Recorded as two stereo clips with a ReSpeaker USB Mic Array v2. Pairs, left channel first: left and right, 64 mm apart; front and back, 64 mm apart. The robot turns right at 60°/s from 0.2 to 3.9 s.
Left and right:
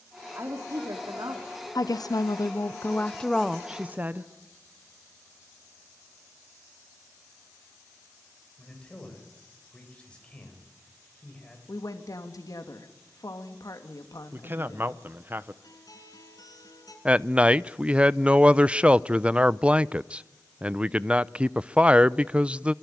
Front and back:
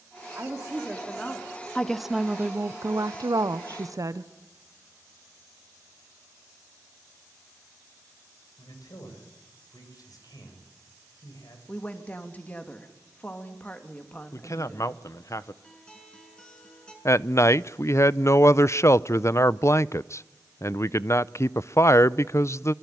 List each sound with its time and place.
0.3 s a woman speaking: 135° right, 3.5 m; by 1.5 s 65° right, 3.5 m
1.8 s a woman speaking: 80° left, 1.0 m; by 4.3 s 155° right, 1.0 m
8.6 s a man speaking: 15° left, 7.5 m
11.7 s a woman speaking: 70° left, 2.5 m
14.3 s a man speaking: 35° right, 1.1 m
15.6 s a guitar: 75° left, 5 m
17.1 s a man speaking: 20° right, 0.5 m